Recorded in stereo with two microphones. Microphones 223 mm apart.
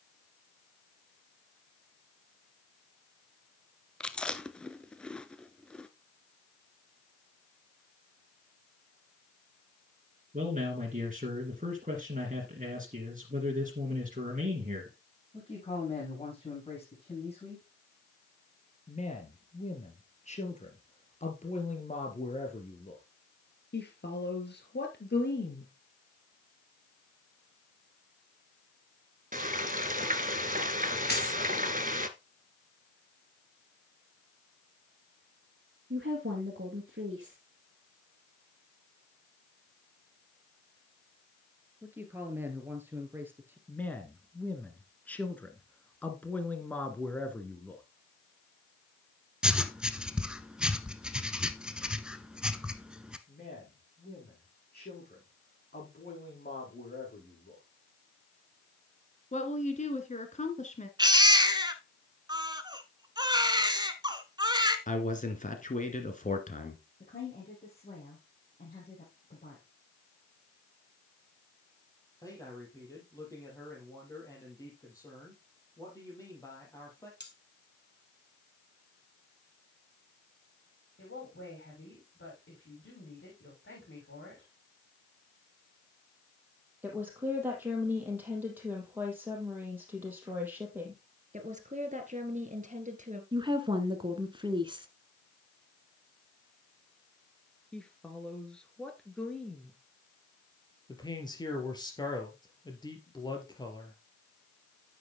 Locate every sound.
4.0 s chewing: 5° left (ahead or behind), 0.6 m
10.3 s a man speaking: 35° right (ahead or behind), 2 m
15.3 s a man speaking: 30° left (ahead or behind), 7 m
18.9 s a man speaking: 30° left (ahead or behind), 1.9 m
23.7 s a woman speaking: 50° left (ahead or behind), 2 m
29.3 s frying: 40° right (ahead or behind), 0.7 m
31.1 s a dropped coin: 45° left (ahead or behind), 3.5 m
35.9 s a woman speaking: 55° right (ahead or behind), 1.8 m
41.8 s a man speaking: 10° right (ahead or behind), 2 m
43.7 s a man speaking: 5° left (ahead or behind), 1.4 m
49.4 s writing: 5° right (ahead or behind), 0.7 m
53.3 s a man speaking: 45° left (ahead or behind), 6.5 m
59.3 s a woman speaking: 30° left (ahead or behind), 1.4 m
61.0 s a baby crying: 20° right (ahead or behind), 0.8 m
64.9 s a man speaking: 35° left (ahead or behind), 1.5 m
67.0 s a woman speaking: 45° left (ahead or behind), 4 m
72.2 s a man speaking: 15° left (ahead or behind), 5 m
77.2 s cutlery clinking: 50° left (ahead or behind), 2.0 m
81.0 s a woman speaking: 60° left (ahead or behind), 6.5 m
86.8 s a woman speaking: 10° right (ahead or behind), 3.5 m
91.3 s a woman speaking: 35° right (ahead or behind), 1.9 m
93.3 s a woman speaking: 20° right (ahead or behind), 1.2 m
97.7 s a woman speaking: 5° left (ahead or behind), 1.5 m
100.9 s a man speaking: 20° left (ahead or behind), 2.5 m